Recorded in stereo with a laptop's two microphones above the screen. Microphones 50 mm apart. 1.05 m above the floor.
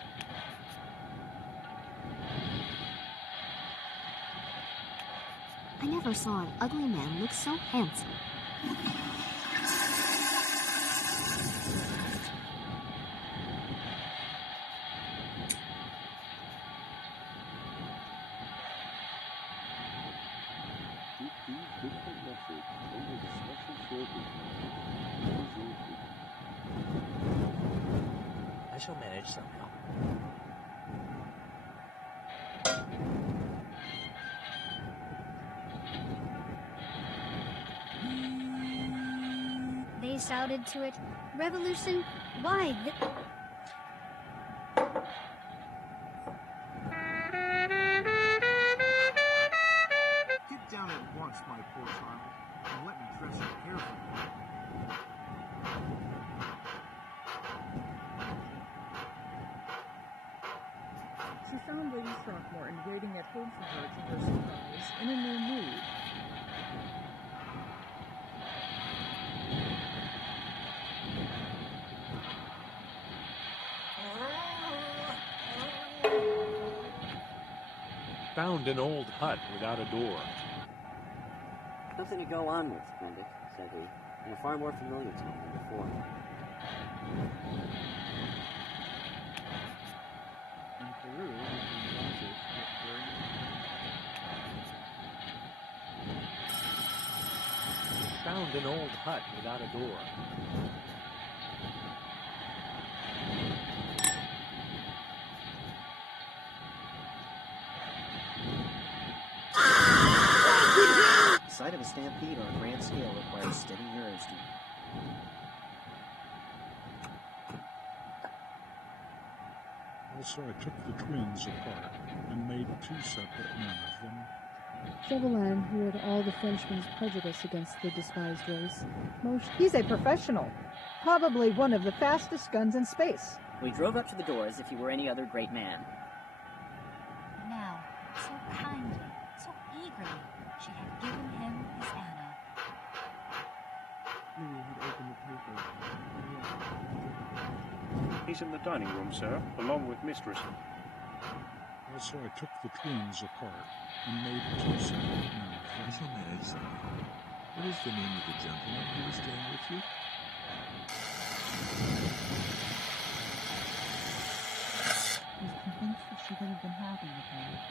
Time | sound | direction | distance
5.8 | a woman speaking | 35° left (ahead or behind) | ?
8.6 | a toilet flushing | 65° left (ahead or behind) | ?
15.5 | scissors | 75° right (ahead or behind) | ?
21.2 | a man speaking | 50° right (ahead or behind) | ?
28.7 | a man speaking | 30° left (ahead or behind) | ?
32.6 | a cowbell | 25° right (ahead or behind) | ?
38.0 | a phone buzzing | 55° right (ahead or behind) | ?
40.0 | a woman speaking | 20° right (ahead or behind) | ?
43.0 | a clink | centre (ahead or behind) | ?
46.9 | a trumpet | centre (ahead or behind) | ?
50.5 | a man speaking | 55° left (ahead or behind) | ?
61.5 | a woman speaking | 80° right | ?
74.0 | crying | 55° right (ahead or behind) | ?
76.0 | dishes clattering | 30° left (ahead or behind) | ?
78.4 | a man speaking | 10° left (ahead or behind) | ?
82.0 | a man speaking | 65° left (ahead or behind) | ?
90.8 | a man speaking | 25° left (ahead or behind) | ?
96.5 | a phone ringing | 85° left | ?
98.2 | a man speaking | 60° right (ahead or behind) | ?
104.0 | a clink | 5° right (ahead or behind) | ?
109.5 | a scream | 10° right (ahead or behind) | ?
111.5 | a man speaking | 55° right (ahead or behind) | ?
113.4 | a door slam | 40° right (ahead or behind) | ?
118.2 | a clap | 90° right | ?
120.1 | a man speaking | 20° left (ahead or behind) | ?
125.0 | a woman speaking | 50° left (ahead or behind) | ?
129.6 | a woman speaking | 50° left (ahead or behind) | ?
133.6 | a man speaking | 55° left (ahead or behind) | ?
137.4 | a woman speaking | 15° left (ahead or behind) | ?
144.4 | a woman speaking | 65° right (ahead or behind) | ?
148.3 | a man speaking | 20° right (ahead or behind) | ?
151.9 | a man speaking | centre (ahead or behind) | ?
155.8 | a man speaking | 75° left (ahead or behind) | ?
160.9 | a buzzer | 10° left (ahead or behind) | ?
165.4 | a woman speaking | 65° right (ahead or behind) | ?